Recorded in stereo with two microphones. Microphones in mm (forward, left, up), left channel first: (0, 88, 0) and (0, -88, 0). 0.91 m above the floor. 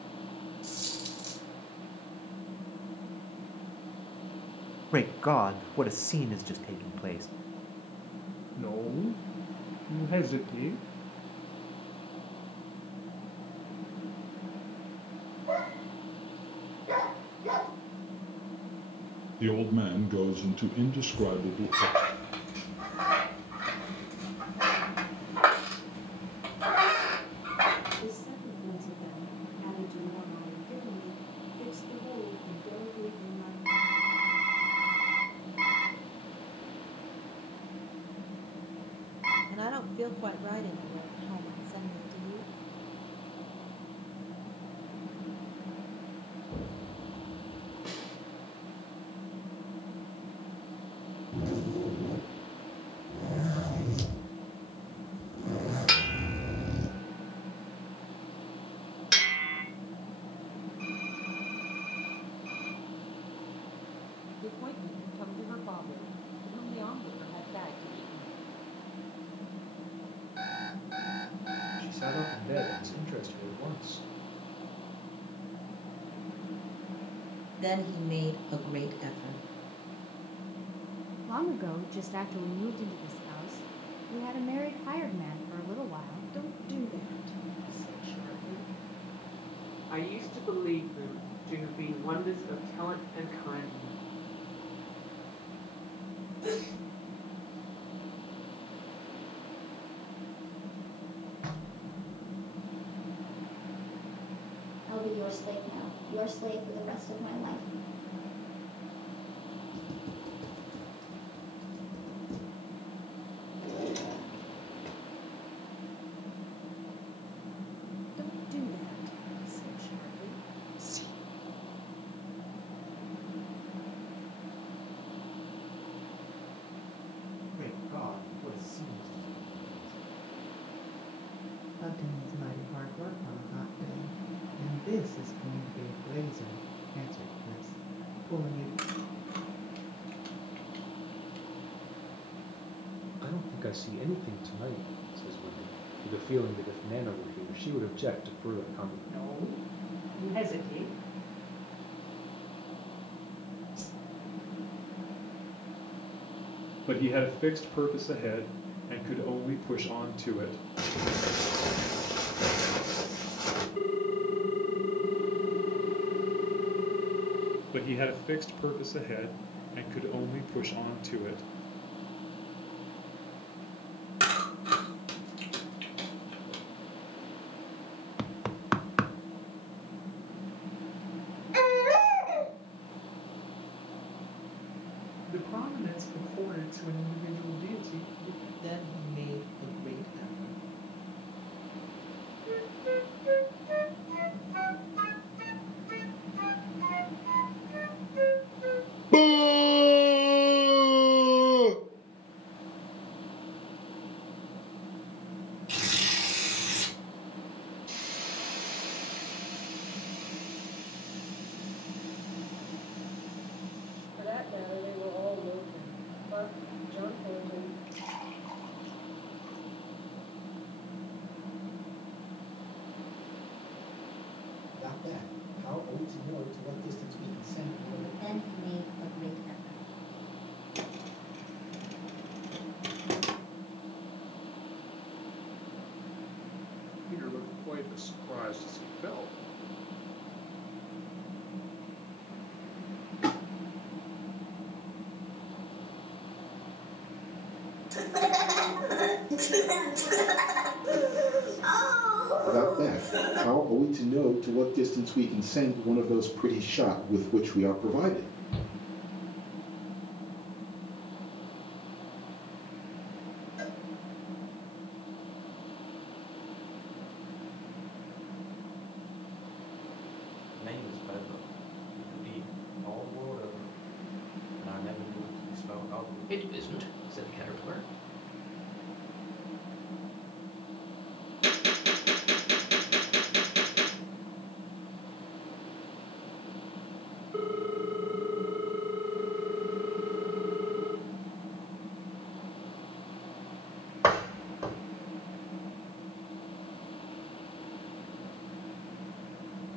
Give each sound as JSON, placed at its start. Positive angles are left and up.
{"t": 0.6, "sound": "a dropped coin", "side_deg": -70, "distance_m": 2.0}
{"t": 4.9, "sound": "a man speaking", "side_deg": 10, "distance_m": 0.6}
{"t": 8.6, "sound": "a woman speaking", "side_deg": 35, "distance_m": 0.7}
{"t": 15.5, "sound": "a dog barking", "side_deg": -40, "distance_m": 3.5}
{"t": 19.4, "sound": "a man speaking", "side_deg": -50, "distance_m": 0.8}
{"t": 21.1, "sound": "a squeak", "side_deg": -15, "distance_m": 3.0}
{"t": 28.0, "sound": "a woman speaking", "side_deg": 35, "distance_m": 2.0}
{"t": 33.6, "sound": "typing on a keyboard", "side_deg": -10, "distance_m": 2.5}
{"t": 39.5, "sound": "a woman speaking", "side_deg": -35, "distance_m": 0.6}
{"t": 46.5, "sound": "an explosion", "side_deg": 35, "distance_m": 0.8}
{"t": 47.9, "sound": "a snare drum", "side_deg": 0, "distance_m": 2.0}
{"t": 51.3, "sound": "a zipper", "side_deg": 20, "distance_m": 3.0}
{"t": 55.9, "sound": "a bell", "side_deg": 0, "distance_m": 3.0}
{"t": 60.8, "sound": "typing on a keyboard", "side_deg": 5, "distance_m": 4.0}
{"t": 64.4, "sound": "a woman speaking", "side_deg": 30, "distance_m": 1.0}
{"t": 70.4, "sound": "an alarm clock", "side_deg": -65, "distance_m": 1.1}
{"t": 71.8, "sound": "a man speaking", "side_deg": -50, "distance_m": 1.4}
{"t": 77.6, "sound": "a woman speaking", "side_deg": -55, "distance_m": 1.4}
{"t": 81.3, "sound": "a woman speaking", "side_deg": -15, "distance_m": 0.6}
{"t": 86.3, "sound": "a woman speaking", "side_deg": 10, "distance_m": 1.6}
{"t": 89.9, "sound": "a woman speaking", "side_deg": 15, "distance_m": 2.0}
{"t": 96.4, "sound": "a sneeze", "side_deg": -60, "distance_m": 1.8}
{"t": 101.4, "sound": "knocking", "side_deg": -50, "distance_m": 1.3}
{"t": 104.9, "sound": "a woman speaking", "side_deg": -40, "distance_m": 3.5}
{"t": 109.7, "sound": "footsteps", "side_deg": -50, "distance_m": 2.0}
{"t": 113.6, "sound": "a drawer", "side_deg": 40, "distance_m": 1.3}
{"t": 118.2, "sound": "a woman speaking", "side_deg": 15, "distance_m": 1.2}
{"t": 120.8, "sound": "whispering", "side_deg": -20, "distance_m": 0.6}
{"t": 127.6, "sound": "a man speaking", "side_deg": -50, "distance_m": 3.0}
{"t": 131.8, "sound": "a woman speaking", "side_deg": 10, "distance_m": 3.0}
{"t": 138.8, "sound": "chewing", "side_deg": -60, "distance_m": 1.4}
{"t": 143.2, "sound": "a man speaking", "side_deg": -25, "distance_m": 0.8}
{"t": 149.1, "sound": "a woman speaking", "side_deg": -20, "distance_m": 3.0}
{"t": 153.8, "sound": "a whoosh", "side_deg": -45, "distance_m": 1.3}
{"t": 156.9, "sound": "a man speaking", "side_deg": 25, "distance_m": 1.0}
{"t": 160.8, "sound": "crumpling", "side_deg": 20, "distance_m": 1.3}
{"t": 163.8, "sound": "a ringtone", "side_deg": 50, "distance_m": 0.5}
{"t": 167.7, "sound": "a man speaking", "side_deg": 60, "distance_m": 0.8}
{"t": 174.2, "sound": "chewing", "side_deg": -35, "distance_m": 2.5}
{"t": 178.2, "sound": "knocking", "side_deg": -5, "distance_m": 0.5}
{"t": 181.5, "sound": "a baby crying", "side_deg": -70, "distance_m": 1.6}
{"t": 185.3, "sound": "a woman speaking", "side_deg": -15, "distance_m": 2.0}
{"t": 188.6, "sound": "a woman speaking", "side_deg": -45, "distance_m": 1.8}
{"t": 192.5, "sound": "a flute", "side_deg": -65, "distance_m": 0.6}
{"t": 199.1, "sound": "a scream", "side_deg": 45, "distance_m": 0.6}
{"t": 205.7, "sound": "tearing paper", "side_deg": -45, "distance_m": 2.0}
{"t": 207.9, "sound": "a hiss", "side_deg": -55, "distance_m": 1.6}
{"t": 214.2, "sound": "a woman speaking", "side_deg": -30, "distance_m": 4.5}
{"t": 217.9, "sound": "a splash", "side_deg": 15, "distance_m": 2.0}
{"t": 224.8, "sound": "a man speaking", "side_deg": -30, "distance_m": 4.5}
{"t": 228.2, "sound": "a woman speaking", "side_deg": -5, "distance_m": 4.5}
{"t": 230.8, "sound": "a thud", "side_deg": -40, "distance_m": 1.0}
{"t": 237.1, "sound": "a man speaking", "side_deg": 5, "distance_m": 1.8}
{"t": 243.2, "sound": "a splash", "side_deg": 5, "distance_m": 3.5}
{"t": 247.9, "sound": "laughter", "side_deg": -20, "distance_m": 0.9}
{"t": 252.5, "sound": "a man speaking", "side_deg": -45, "distance_m": 1.9}
{"t": 258.5, "sound": "a shout", "side_deg": 20, "distance_m": 3.0}
{"t": 263.6, "sound": "a cowbell", "side_deg": -20, "distance_m": 4.5}
{"t": 270.6, "sound": "a man speaking", "side_deg": -5, "distance_m": 3.5}
{"t": 276.3, "sound": "a man speaking", "side_deg": 0, "distance_m": 3.0}
{"t": 281.4, "sound": "a gunshot", "side_deg": -35, "distance_m": 2.0}
{"t": 287.3, "sound": "a ringtone", "side_deg": -10, "distance_m": 0.8}
{"t": 294.0, "sound": "a door slam", "side_deg": -20, "distance_m": 2.5}